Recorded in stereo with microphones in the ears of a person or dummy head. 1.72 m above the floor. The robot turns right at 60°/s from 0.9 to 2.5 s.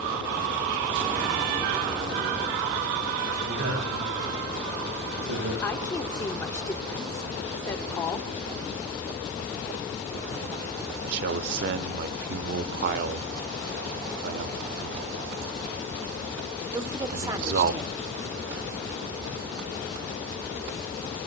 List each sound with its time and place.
3.5 s a man speaking: 85° right, 6.5 m
5.6 s a woman speaking: 15° left (ahead or behind), 0.6 m
11.0 s a man speaking: 60° right (ahead or behind), 0.7 m
16.7 s a woman speaking: 20° right (ahead or behind), 0.8 m